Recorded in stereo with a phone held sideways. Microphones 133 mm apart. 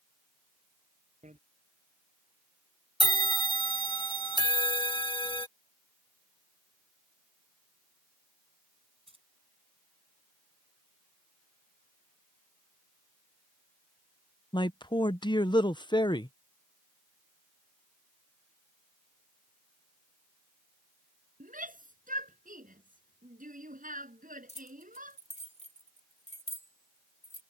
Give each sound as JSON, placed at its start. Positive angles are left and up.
{"t": 1.2, "sound": "a bicycle bell", "side_deg": -60}
{"t": 3.0, "sound": "a bell", "side_deg": 35}
{"t": 9.1, "sound": "keys jangling", "side_deg": -45}
{"t": 14.5, "sound": "a man speaking", "side_deg": 35}
{"t": 21.4, "sound": "a shout", "side_deg": -90}
{"t": 24.5, "sound": "keys jangling", "side_deg": 55}